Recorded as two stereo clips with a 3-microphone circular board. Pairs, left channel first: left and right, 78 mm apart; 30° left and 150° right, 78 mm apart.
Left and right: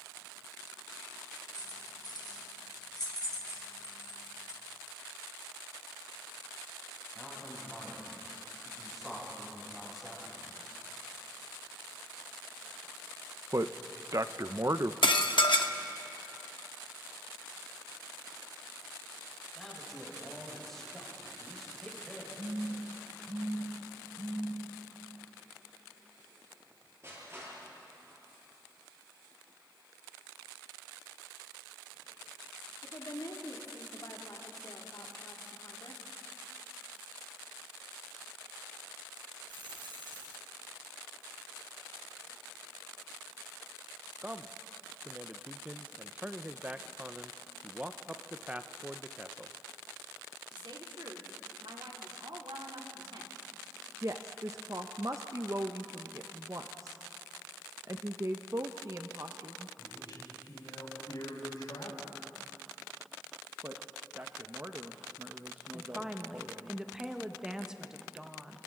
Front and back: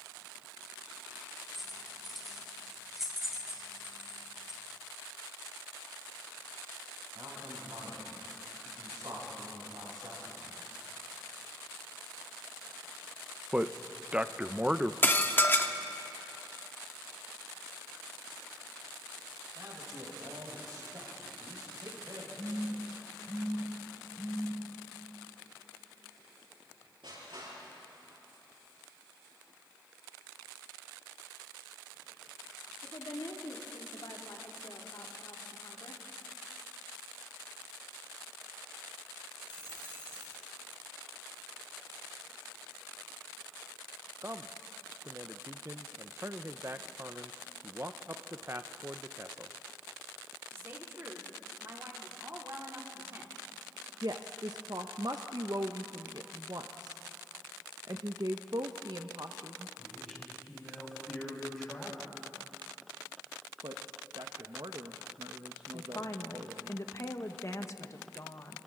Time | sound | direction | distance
1.6 | keys jangling | 120° left | 3 m
7.2 | a man speaking | 175° right | 8 m
13.5 | a man speaking | 80° right | 0.6 m
15.0 | dishes clattering | 90° left | 1.0 m
19.6 | a man speaking | 175° left | 5 m
22.4 | a phone buzzing | 95° right | 6 m
27.0 | crushing | 145° right | 8.5 m
32.8 | a woman speaking | 55° left | 2.5 m
39.5 | a dropped coin | 90° right | 3 m
44.2 | a man speaking | 150° right | 0.5 m
50.5 | a woman speaking | 95° right | 3 m
54.0 | a woman speaking | 130° right | 0.7 m
59.8 | a man speaking | 115° left | 7 m
63.6 | a man speaking | 150° right | 0.9 m
65.7 | a woman speaking | 10° right | 1.2 m